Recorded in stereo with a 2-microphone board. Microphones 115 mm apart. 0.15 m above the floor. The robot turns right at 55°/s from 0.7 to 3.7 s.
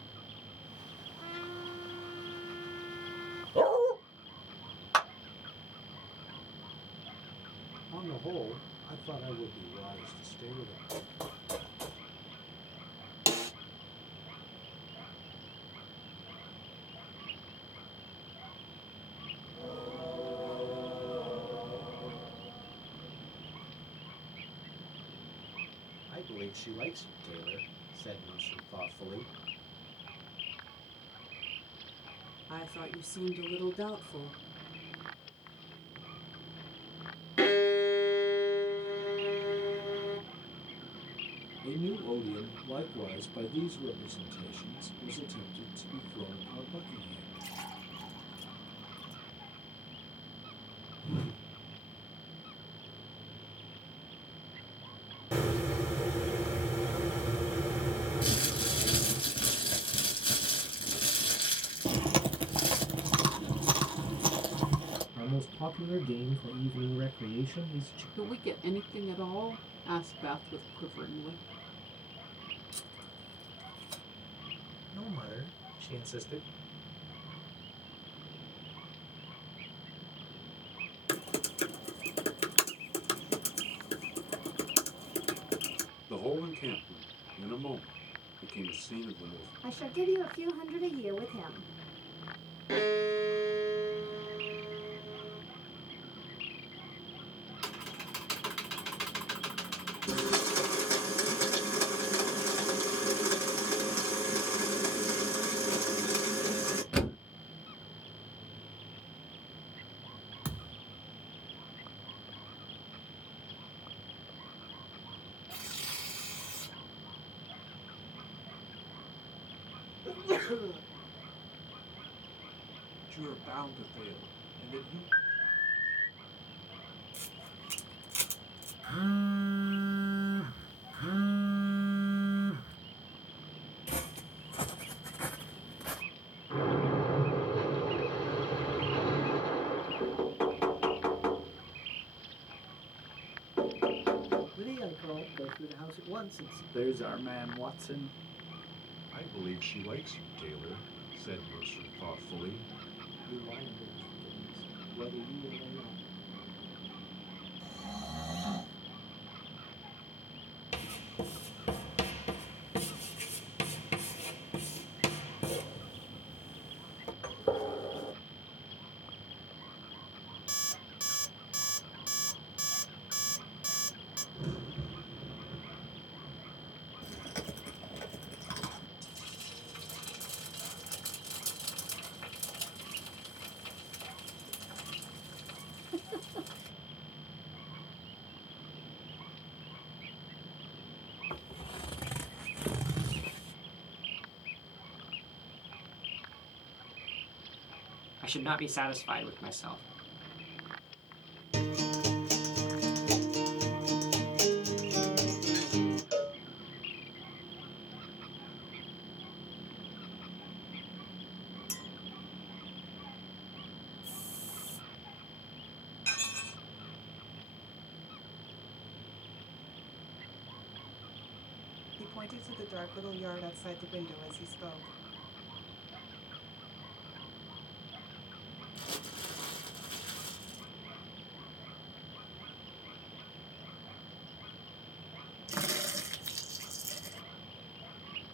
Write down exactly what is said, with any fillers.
On the whole, I thought I would be wise to stay with him. I believe she likes you, Taylor, said Mercy thoughtfully. I thought you seemed a little doubtful. A new odium, likewise by these representations, was attempted to be thrown upon Buckingham. Our most popular game for evening recreation is... Do we get anything at all? Asked Beth with quivering lip. No, Mother, she insisted. The whole encampment, in a moment, became a scene of the most... I shall give you a few hundred a year with him. That you are bound to fail, and that you... Lydia, I called. Go through the house at once. It's... There's our man, Watson. I believe she likes you, Taylor, said Mercer thoughtfully. You lie in those things, whether you will or not. I should not be satisfied with myself. He pointed to the dark little yard outside the window as he spoke.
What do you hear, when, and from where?
1.2 s a trumpet: 55° left, 1.1 m; by 3.5 s straight behind, 1.1 m
3.5 s a dog barking: 60° right (ahead or behind), 1.0 m; by 4.0 s 65° right (ahead or behind), 1.0 m
4.9 s a clap: centre (ahead or behind), 1.5 m
7.9 s a man speaking: 35° right (ahead or behind), 1.8 m
10.9 s running footsteps: 20° right (ahead or behind), 1.3 m; by 12.0 s 10° left (ahead or behind), 0.8 m
13.3 s a snare drum: 25° right (ahead or behind), 0.6 m
19.4 s singing: 35° left (ahead or behind), 1.8 m
26.1 s a man speaking: 35° right (ahead or behind), 1.8 m
32.5 s a woman speaking: 10° right (ahead or behind), 1.9 m
37.4 s a violin: 20° left (ahead or behind), 1.4 m
41.6 s a man speaking: 15° left (ahead or behind), 1.1 m
47.4 s a splash: 30° left (ahead or behind), 1.7 m
51.0 s a whoosh: 15° left (ahead or behind), 1.1 m
55.3 s a hiss: 25° right (ahead or behind), 1.4 m
58.2 s crumpling: 45° left (ahead or behind), 1.3 m
61.9 s chewing: 50° right (ahead or behind), 0.5 m
65.2 s a man speaking: 15° right (ahead or behind), 2 m
68.2 s a woman speaking: 20° left (ahead or behind), 1.2 m
72.7 s tape being pulled: 35° right (ahead or behind), 1.4 m
74.9 s a man speaking: 20° right (ahead or behind), 1.7 m
81.1 s typing on a keyboard: 60° left (ahead or behind), 0.5 m
86.1 s a man speaking: centre (ahead or behind), 1.3 m
89.6 s a woman speaking: 20° right (ahead or behind), 1.1 m
92.7 s a violin: 30° right (ahead or behind), 0.7 m
97.6 s typing on a keyboard: centre (ahead or behind), 1.7 m
100.1 s a blender: 20° right (ahead or behind), 1.6 m
106.9 s a door slam: 5° left (ahead or behind), 1.3 m
110.5 s a thud: 20° right (ahead or behind), 0.6 m
115.5 s tearing paper: 10° left (ahead or behind), 1.6 m
120.0 s a sneeze: 25° right (ahead or behind), 1.1 m
123.0 s a woman speaking: 25° right (ahead or behind), 1.3 m
125.1 s an alarm: 10° left (ahead or behind), 1.8 m
127.1 s a camera shutter: 20° right (ahead or behind), 0.8 m
128.8 s a phone buzzing: 35° right (ahead or behind), 0.5 m
133.9 s footsteps: 85° left, 0.6 m; by 136.0 s 5° right (ahead or behind), 0.9 m
136.5 s a splash: 35° left (ahead or behind), 1.4 m
140.0 s knocking: 10° left (ahead or behind), 1.4 m
144.6 s a man speaking: 15° right (ahead or behind), 1.2 m
146.7 s a man speaking: 20° right (ahead or behind), 1.2 m
149.1 s a man speaking: 10° left (ahead or behind), 1.2 m
153.3 s a man speaking: 5° right (ahead or behind), 1.3 m
157.6 s snoring: 35° right (ahead or behind), 1.1 m
160.7 s writing: 75° left (ahead or behind), 0.5 m
167.2 s a gunshot: 40° left (ahead or behind), 1.0 m
170.5 s an alarm clock: 10° right (ahead or behind), 0.7 m
174.3 s a crack: 30° right (ahead or behind), 0.7 m
177.0 s chewing: 25° left (ahead or behind), 1.0 m
179.0 s frying: 30° right (ahead or behind), 1.9 m
185.7 s a giggle: 35° right (ahead or behind), 0.6 m
191.3 s footsteps: 60° left (ahead or behind), 0.9 m; by 193.5 s 55° right (ahead or behind), 0.9 m
198.2 s a man speaking: 10° right (ahead or behind), 1.2 m
201.5 s a guitar: 65° right (ahead or behind), 1.3 m
206.1 s a cowbell: 35° left (ahead or behind), 1.6 m
211.7 s a clink: 25° left (ahead or behind), 0.7 m
214.0 s a hiss: 30° right (ahead or behind), 1.2 m
216.1 s dishes clattering: 20° left (ahead or behind), 0.8 m
222.0 s a woman speaking: centre (ahead or behind), 1.2 m
228.8 s crumpling: 50° left (ahead or behind), 1.0 m
235.5 s a crack: 25° right (ahead or behind), 0.6 m